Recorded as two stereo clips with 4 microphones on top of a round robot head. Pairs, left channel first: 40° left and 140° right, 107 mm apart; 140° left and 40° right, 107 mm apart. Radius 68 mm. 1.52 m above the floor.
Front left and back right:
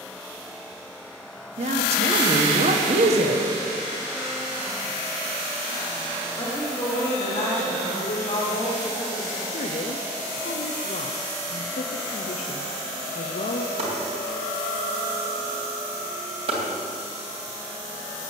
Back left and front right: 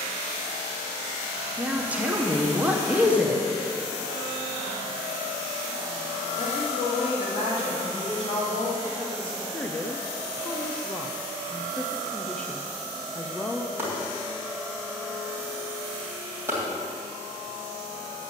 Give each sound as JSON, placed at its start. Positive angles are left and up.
{"t": 1.6, "sound": "a woman speaking", "azimuth_deg": -120, "distance_m": 1.3}
{"t": 6.3, "sound": "a woman speaking", "azimuth_deg": 105, "distance_m": 3.5}
{"t": 9.5, "sound": "a woman speaking", "azimuth_deg": 60, "distance_m": 0.6}
{"t": 13.8, "sound": "chopping", "azimuth_deg": -110, "distance_m": 3.5}